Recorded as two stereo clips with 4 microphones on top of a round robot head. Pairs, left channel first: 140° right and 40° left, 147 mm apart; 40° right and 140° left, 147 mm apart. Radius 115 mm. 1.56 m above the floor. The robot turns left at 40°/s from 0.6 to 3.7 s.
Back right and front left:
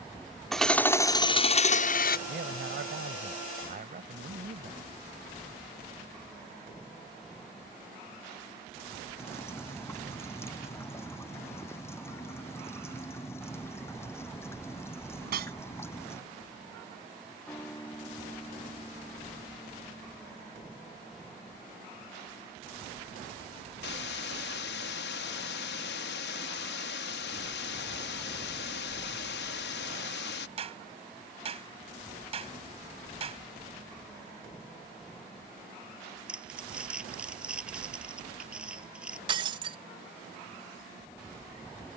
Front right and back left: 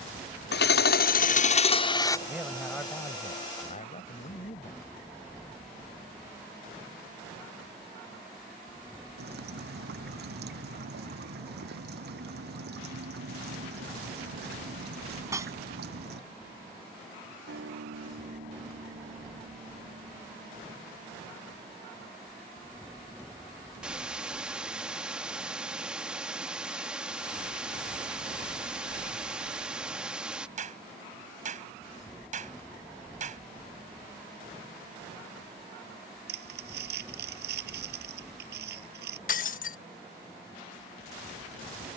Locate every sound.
0.5 s hammering: 50° right; by 2.2 s 115° right
2.3 s a man speaking: 60° left; by 4.8 s 5° left
9.2 s dripping: 145° left
15.2 s a whoosh: 65° left
17.5 s a guitar: 145° left
23.8 s a hiss: 140° right
30.6 s a clap: 95° left
36.3 s crumpling: 125° left
39.3 s breaking glass: 15° right